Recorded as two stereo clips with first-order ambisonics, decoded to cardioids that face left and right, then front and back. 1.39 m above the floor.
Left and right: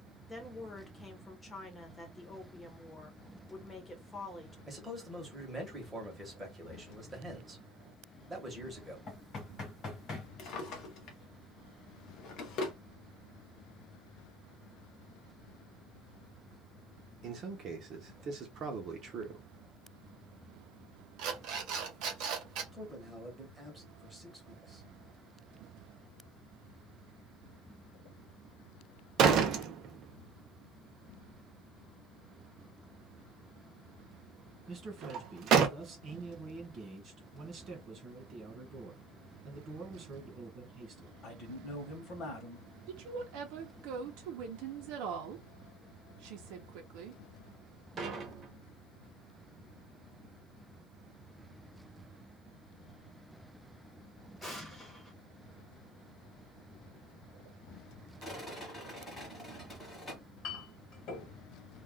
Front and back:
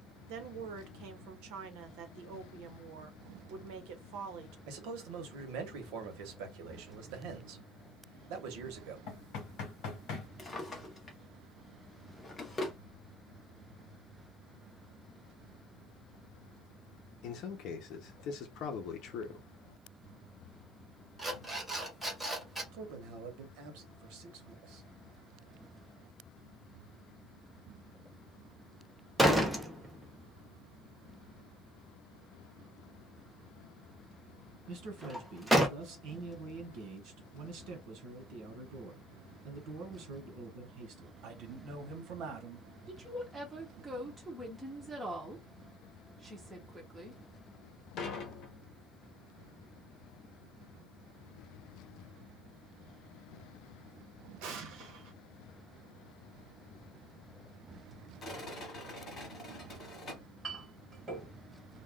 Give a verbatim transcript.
Then word came from China that the Opium War would make it folly to... I suppose the most rudimentary form of his speculation was the hens. That was years ago. In some cases, this is probably true. Torpenhow had been absent for six weeks. Mister Fresby was thus amiably engaged when a step was heard at the outer door, and the door was heard to open hastily. I didn't know him from Adam. Did you ever go to Winton's at all? She said quickly.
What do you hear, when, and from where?
0.3 s a woman speaking: 165° left, 0.8 m
4.7 s a man speaking: 175° right, 1.0 m
9.1 s knocking: 30° left, 1.2 m
10.4 s a drawer: 75° left, 0.7 m
17.2 s a man speaking: 35° right, 0.6 m
21.2 s an alarm clock: 100° right, 1.0 m
22.7 s a man speaking: 175° right, 1.0 m
29.2 s a door slam: 95° right, 0.5 m
34.7 s a man speaking: 155° right, 1.4 m
41.2 s a man speaking: 140° left, 1.0 m
42.9 s a woman speaking: 100° right, 0.6 m
48.0 s dishes clattering: 35° right, 0.9 m
54.4 s an explosion: 170° left, 0.9 m
58.2 s a rattle: 30° left, 1.4 m
60.4 s a clink: 115° left, 1.4 m